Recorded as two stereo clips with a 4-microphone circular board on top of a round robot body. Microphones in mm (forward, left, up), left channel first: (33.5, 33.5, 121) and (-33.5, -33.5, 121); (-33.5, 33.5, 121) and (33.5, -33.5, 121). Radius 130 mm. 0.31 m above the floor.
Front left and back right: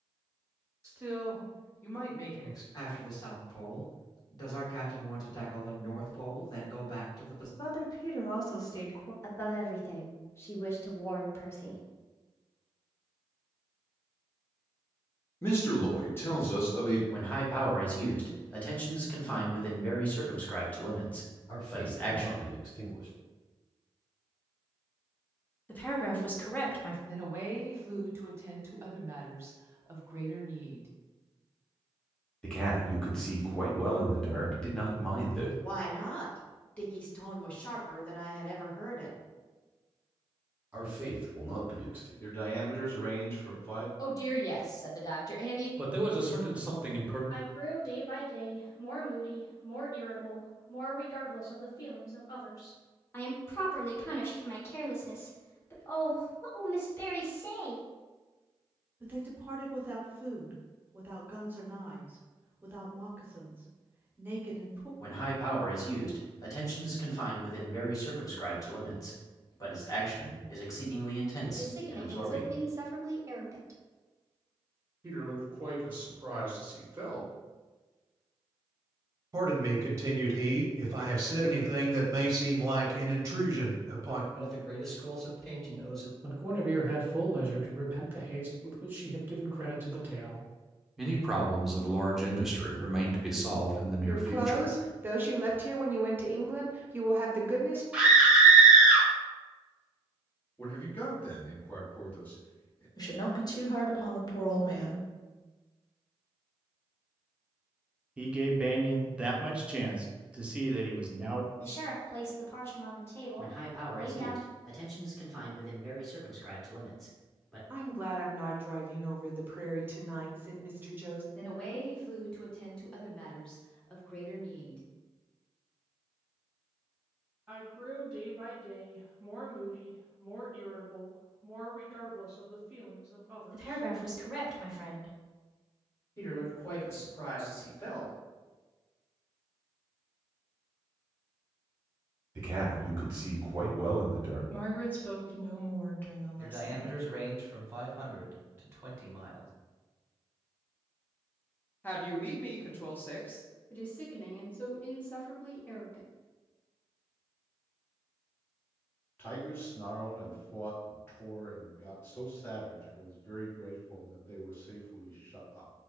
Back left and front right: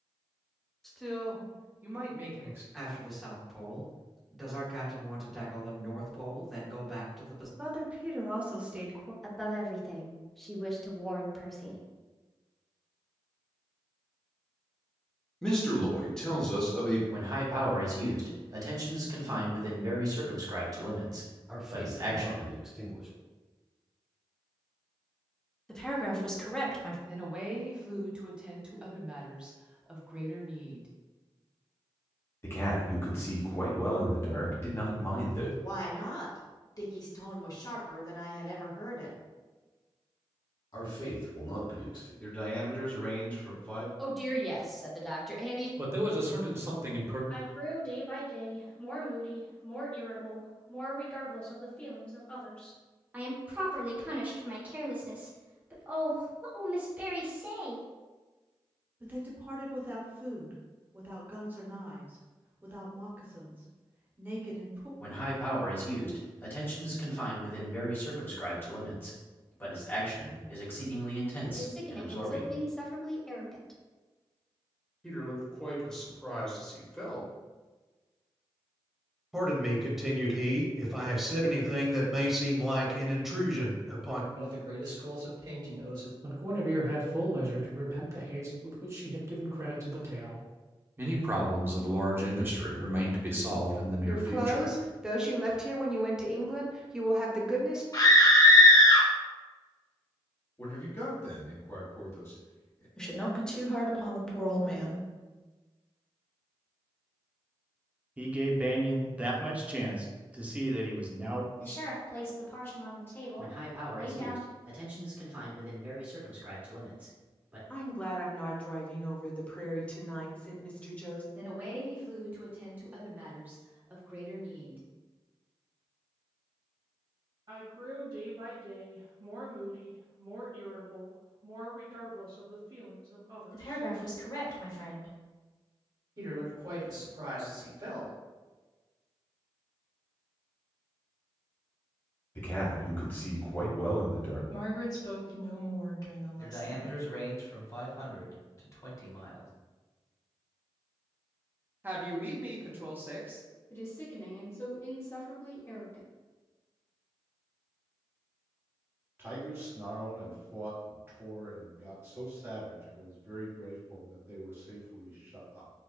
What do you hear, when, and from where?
0.8 s a man speaking: 145° right, 1.0 m; by 2.6 s 10° left, 1.5 m
2.7 s a man speaking: 45° left, 1.3 m
7.6 s a woman speaking: 25° left, 1.1 m
9.2 s a woman speaking: 50° left, 0.9 m
15.4 s a man speaking: 65° left, 1.0 m
17.1 s a man speaking: 20° right, 1.3 m
21.5 s a man speaking: 35° left, 1.7 m
25.7 s a woman speaking: 70° left, 0.9 m
27.1 s a woman speaking: 115° right, 1.1 m
32.4 s a man speaking: 120° left, 0.9 m
35.6 s a woman speaking: 115° left, 1.4 m
40.7 s a man speaking: 155° left, 1.9 m
42.2 s a man speaking: 80° left, 1.7 m
44.0 s a woman speaking: 45° left, 1.2 m
45.8 s a man speaking: 70° right, 1.1 m
47.3 s a woman speaking: 70° left, 1.1 m
53.1 s a woman speaking: 10° left, 1.5 m
59.0 s a woman speaking: 90° right, 0.9 m
65.0 s a man speaking: 80° left, 1.7 m
71.5 s a woman speaking: 140° right, 1.0 m
75.0 s a man speaking: 160° right, 1.1 m
79.3 s a man speaking: 130° right, 0.9 m
84.3 s a man speaking: 40° right, 2.0 m
86.2 s a man speaking: 75° right, 1.6 m
91.0 s a man speaking: 50° right, 1.1 m
94.1 s a woman speaking: 115° right, 0.9 m
97.9 s a scream: 150° left, 1.3 m
100.6 s a man speaking: 100° left, 1.6 m
103.0 s a woman speaking: 60° left, 1.1 m
108.2 s a man speaking: 80° right, 0.8 m
111.6 s a woman speaking: 90° left, 1.5 m
113.4 s a man speaking: 40° right, 1.5 m
117.7 s a woman speaking: 170° right, 1.0 m
121.3 s a woman speaking: 15° right, 1.0 m
127.5 s a woman speaking: 55° right, 1.8 m
133.5 s a woman speaking: 145° left, 1.8 m
136.2 s a man speaking: 10° right, 1.8 m
142.3 s a man speaking: straight behind, 1.2 m
144.5 s a woman speaking: 110° left, 1.6 m
146.4 s a man speaking: 170° left, 1.3 m
151.8 s a woman speaking: straight ahead, 1.0 m
153.7 s a woman speaking: 100° left, 1.5 m
159.2 s a man speaking: straight ahead, 1.6 m